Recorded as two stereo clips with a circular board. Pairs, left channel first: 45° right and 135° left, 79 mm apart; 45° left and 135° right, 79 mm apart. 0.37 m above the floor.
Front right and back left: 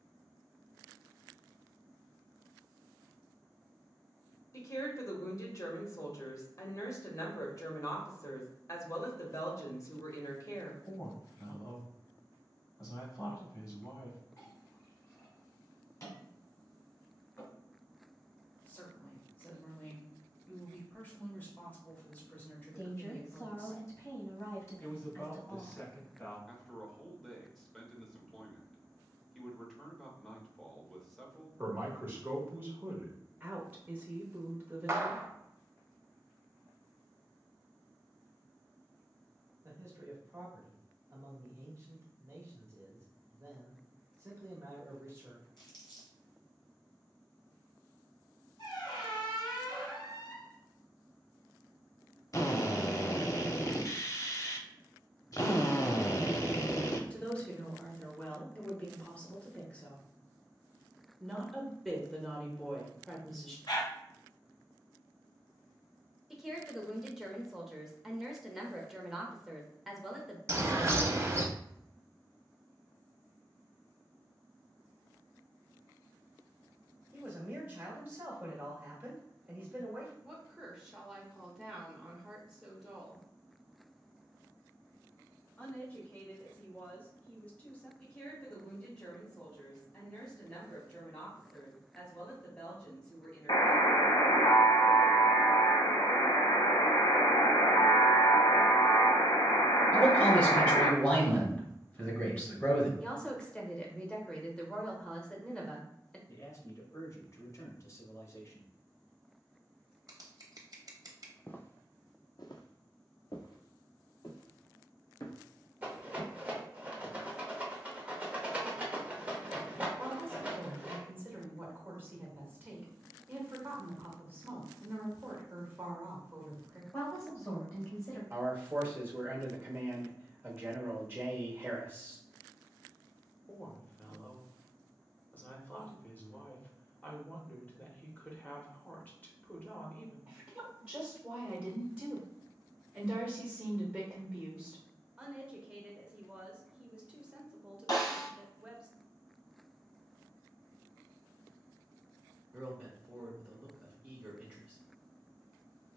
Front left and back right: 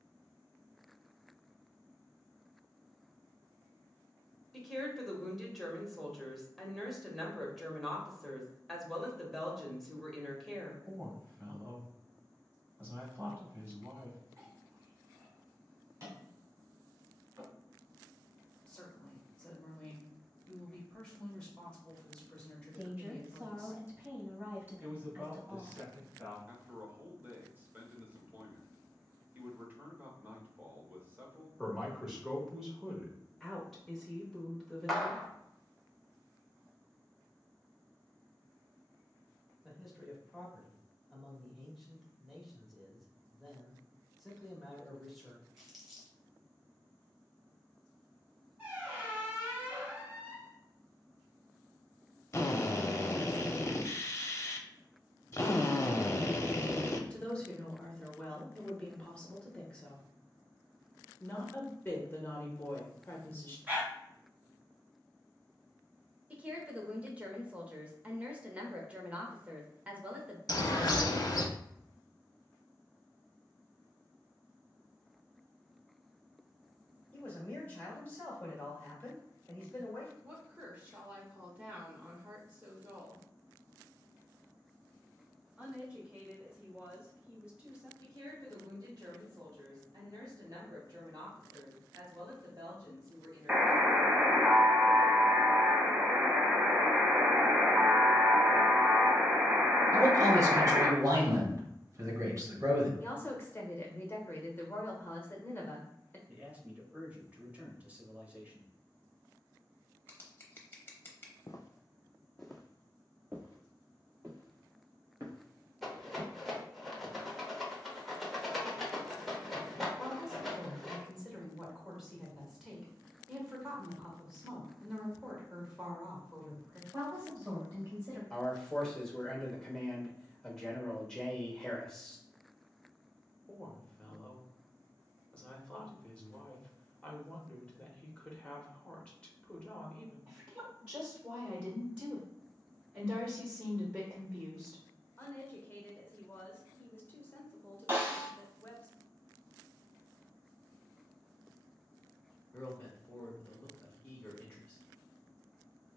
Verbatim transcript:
He cared for the wounded German soldiers and nursed a number of German officers, as well as the Belgians who were in her care. Poor fellow, as I thought of his wife. Certainly, said Merlin. You will be personally responsible for this prisoner to the Danger, sorrow, and pain arrived to them. It was about the second Falcon. After a whole day spent in this employment, he would return about nightfall with several... Her microscope was hooded. Out, is he? Boomed the visitor. The history of property among the ancient nations is, then, simply a matter of research. To those who know Arthur well, it would be impossible to think so. Not a bit, the naughty boy, cried Missus He cared for the wounded German soldiers and nursed a number of German officers, as well as the... He was a mere child himself when it all happened, and he's been away... What curse shall I call down on hearts so dull? Uneducated as he was, he was too simple. He cared for the wounded German soldiers and nursed a number of German officers, as well as the Belgians who were in her... I will call this country Wineland, for the grapes that grow there. He also extended and redecorated the royal palace at Nineveh. He asked me to urge you to return to civilization. Considering what course he had best take, he had forgotten the puff of smoke and the report heard far off over the prairie. While thus absorbed in considering... Our forces were under the command of General J. Harris. Poor fellow. As I thought of his wife, I wondered that he could have heart to put on even... I forget just why I didn't do it. And Darcy seemed a bit confused. Uneducated as he was, he was too sensible to believe that Webb's... Earl bent forward with a look of eager interest.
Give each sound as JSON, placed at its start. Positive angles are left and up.
{"t": 4.5, "sound": "a woman speaking", "azimuth_deg": -45, "distance_m": 1.0}
{"t": 10.9, "sound": "a woman speaking", "azimuth_deg": -80, "distance_m": 2.0}
{"t": 14.4, "sound": "a clink", "azimuth_deg": -90, "distance_m": 1.9}
{"t": 18.7, "sound": "a woman speaking", "azimuth_deg": -15, "distance_m": 1.4}
{"t": 22.8, "sound": "a woman speaking", "azimuth_deg": -80, "distance_m": 1.9}
{"t": 24.8, "sound": "a man speaking", "azimuth_deg": -85, "distance_m": 1.7}
{"t": 26.5, "sound": "a man speaking", "azimuth_deg": -125, "distance_m": 0.9}
{"t": 31.6, "sound": "a man speaking", "azimuth_deg": 150, "distance_m": 1.0}
{"t": 33.4, "sound": "a woman speaking", "azimuth_deg": 130, "distance_m": 0.8}
{"t": 34.9, "sound": "a clap", "azimuth_deg": 140, "distance_m": 0.7}
{"t": 39.6, "sound": "a man speaking", "azimuth_deg": 140, "distance_m": 1.2}
{"t": 45.6, "sound": "crumpling", "azimuth_deg": -50, "distance_m": 1.9}
{"t": 48.6, "sound": "a squeak", "azimuth_deg": -65, "distance_m": 1.7}
{"t": 52.3, "sound": "a drill", "azimuth_deg": -5, "distance_m": 0.6}
{"t": 57.1, "sound": "a woman speaking", "azimuth_deg": -10, "distance_m": 1.0}
{"t": 61.2, "sound": "a woman speaking", "azimuth_deg": 45, "distance_m": 1.1}
{"t": 63.7, "sound": "a dog barking", "azimuth_deg": -65, "distance_m": 1.1}
{"t": 66.3, "sound": "a woman speaking", "azimuth_deg": -145, "distance_m": 0.8}
{"t": 70.5, "sound": "a bird", "azimuth_deg": 80, "distance_m": 0.6}
{"t": 77.1, "sound": "a man speaking", "azimuth_deg": 95, "distance_m": 1.6}
{"t": 80.2, "sound": "a woman speaking", "azimuth_deg": -140, "distance_m": 0.9}
{"t": 85.6, "sound": "a woman speaking", "azimuth_deg": -85, "distance_m": 1.1}
{"t": 88.0, "sound": "a woman speaking", "azimuth_deg": -95, "distance_m": 1.7}
{"t": 93.5, "sound": "a buzzer", "azimuth_deg": -60, "distance_m": 0.7}
{"t": 99.9, "sound": "a man speaking", "azimuth_deg": -105, "distance_m": 1.8}
{"t": 103.0, "sound": "a woman speaking", "azimuth_deg": 20, "distance_m": 1.0}
{"t": 106.3, "sound": "a man speaking", "azimuth_deg": -70, "distance_m": 1.1}
{"t": 110.1, "sound": "scissors", "azimuth_deg": 105, "distance_m": 0.9}
{"t": 111.5, "sound": "footsteps", "azimuth_deg": 25, "distance_m": 0.7}
{"t": 115.8, "sound": "a rattle", "azimuth_deg": 135, "distance_m": 0.9}
{"t": 120.0, "sound": "a woman speaking", "azimuth_deg": 150, "distance_m": 1.5}
{"t": 126.9, "sound": "a woman speaking", "azimuth_deg": -90, "distance_m": 1.9}
{"t": 128.3, "sound": "a man speaking", "azimuth_deg": 115, "distance_m": 1.0}
{"t": 133.5, "sound": "a woman speaking", "azimuth_deg": -10, "distance_m": 1.0}
{"t": 140.3, "sound": "a woman speaking", "azimuth_deg": -170, "distance_m": 1.4}
{"t": 145.2, "sound": "a woman speaking", "azimuth_deg": 75, "distance_m": 0.9}
{"t": 147.9, "sound": "a snare drum", "azimuth_deg": -75, "distance_m": 1.3}
{"t": 152.5, "sound": "a man speaking", "azimuth_deg": 90, "distance_m": 0.9}